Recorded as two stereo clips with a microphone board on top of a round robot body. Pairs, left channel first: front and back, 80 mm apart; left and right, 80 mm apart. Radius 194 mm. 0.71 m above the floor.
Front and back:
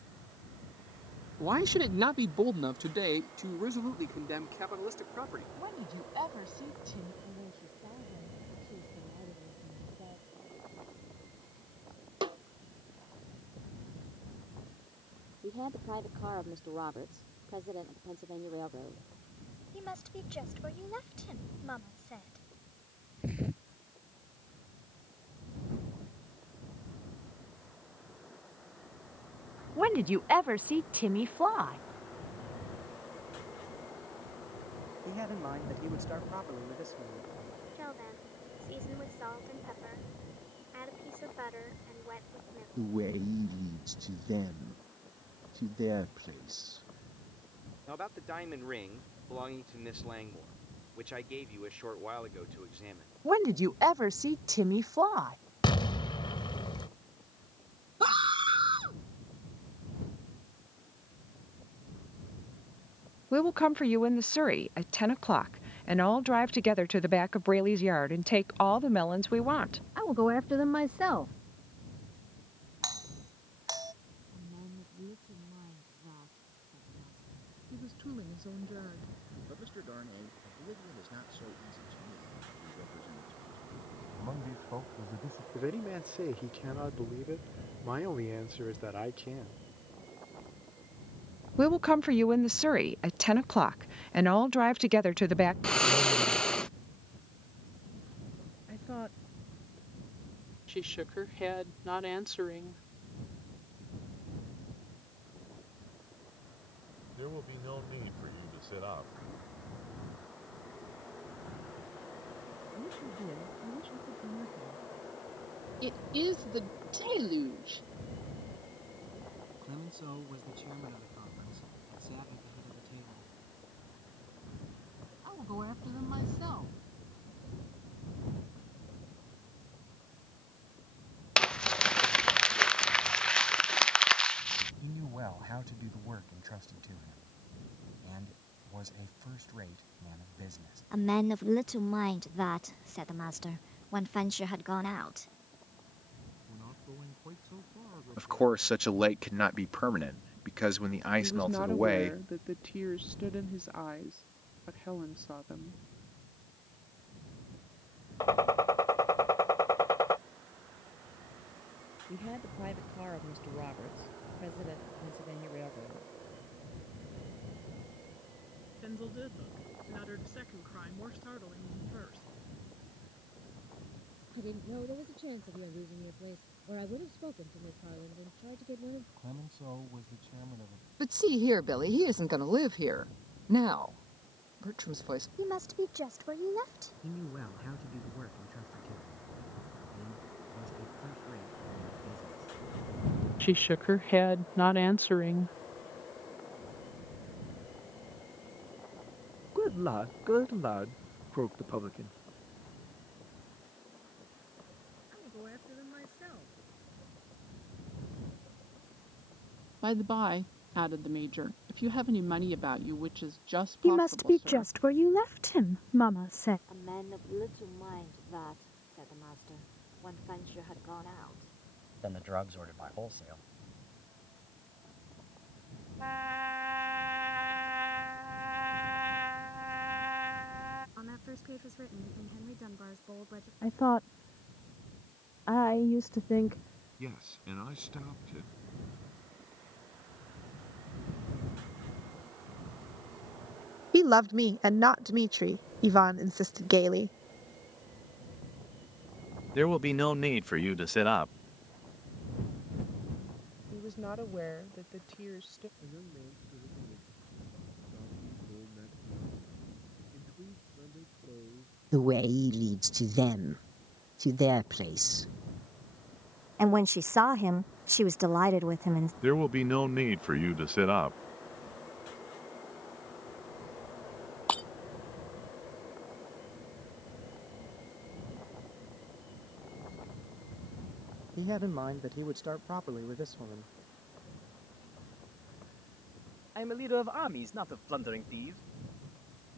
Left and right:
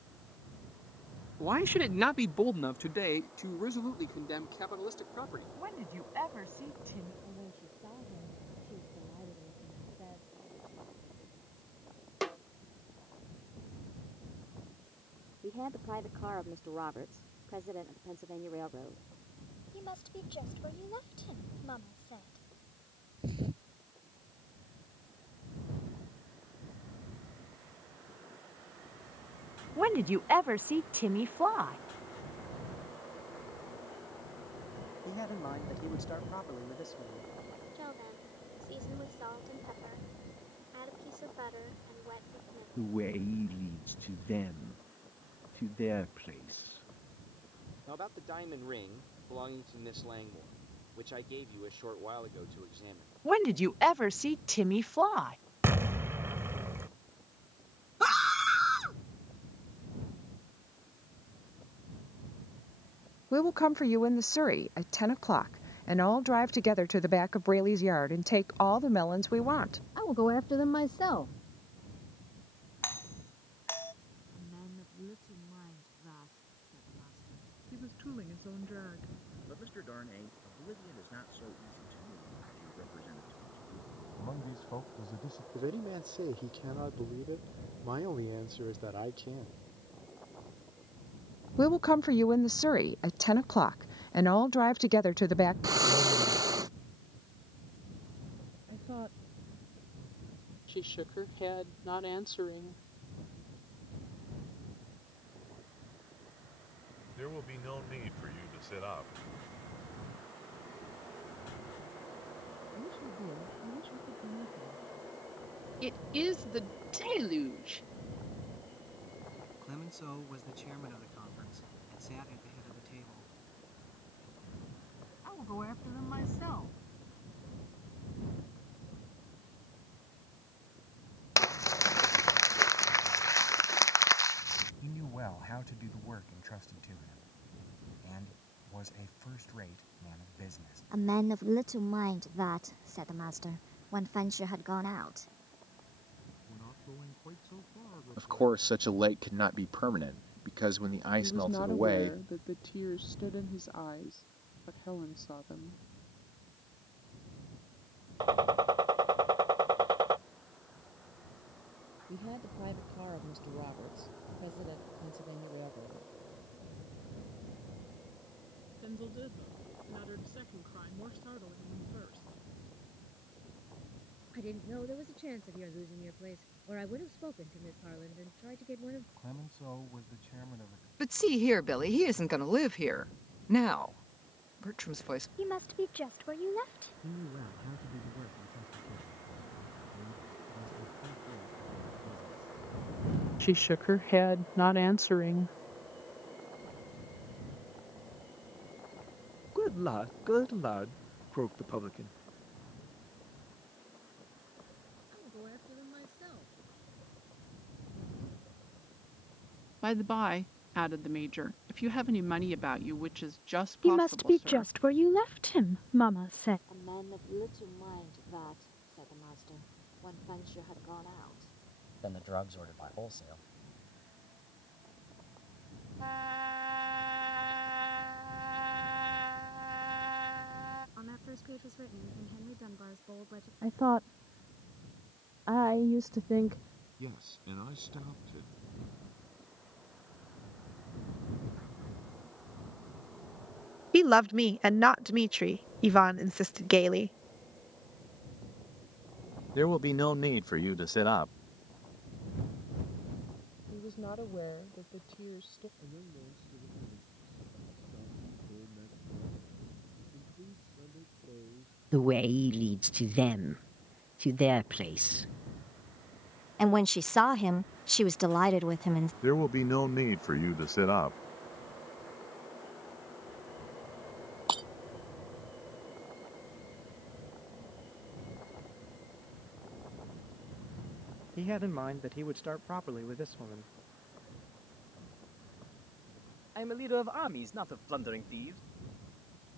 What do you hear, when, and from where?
1.4 s a man speaking: 130° right; by 5.5 s 125° left
5.6 s a woman speaking: 155° right
7.2 s a woman speaking: 160° right
12.2 s a snare drum: straight behind
15.4 s a woman speaking: 150° right
19.7 s a woman speaking: 80° left
23.2 s a thud: 105° right
29.8 s a woman speaking: 130° right
35.0 s a man speaking: 130° left
37.8 s a woman speaking: 115° right
42.8 s a man speaking: 155° left
47.9 s a man speaking: 105° right
53.2 s a woman speaking: straight behind
55.6 s an explosion: 30° right
58.0 s a scream: 175° right
63.3 s a woman speaking: 70° left
70.0 s a woman speaking: 105° left
72.8 s a doorbell: 145° left
74.3 s a woman speaking: 175° right
77.7 s a woman speaking: 155° right
79.5 s a man speaking: 155° left
84.2 s a man speaking: 120° left
85.5 s a man speaking: 105° right
91.6 s a woman speaking: 100° left
95.6 s snoring: 75° right
98.7 s a woman speaking: 90° right
100.7 s a woman speaking: 95° left
107.2 s a man speaking: straight behind
112.7 s a woman speaking: 105° right
115.8 s a woman speaking: 170° right
119.6 s a man speaking: straight behind
125.2 s a woman speaking: 150° left
131.4 s crumpling: 75° left
134.8 s a man speaking: 140° left
140.9 s a woman speaking: 90° right
146.5 s a man speaking: 130° left
148.2 s a man speaking: 95° right
151.2 s a woman speaking: 105° left
158.2 s a gunshot: 50° right
162.1 s a woman speaking: 110° right
168.8 s a woman speaking: 100° right
174.3 s a woman speaking: 170° right
179.2 s a man speaking: 165° left
181.0 s a woman speaking: 175° left
185.4 s a woman speaking: 155° left
187.0 s a man speaking: 90° right
193.4 s a woman speaking: 55° left
199.6 s a man speaking: 160° left
205.1 s a woman speaking: 115° right
209.8 s a woman speaking: 175° right
213.8 s a woman speaking: 30° left
216.7 s a woman speaking: 70° left
222.0 s a man speaking: 110° left
226.0 s a trumpet: 115° right
231.0 s a woman speaking: 125° right
233.6 s a woman speaking: 50° right
237.0 s a man speaking: 100° right
243.9 s a woman speaking: 170° right
249.6 s a man speaking: 85° left
253.7 s a woman speaking: 90° left
255.8 s a man speaking: 115° right
261.9 s a man speaking: 160° right
266.6 s a woman speaking: 170° left
269.2 s a man speaking: 110° left
274.5 s breaking glass: 75° right
281.4 s a man speaking: 160° right
286.6 s a man speaking: 135° right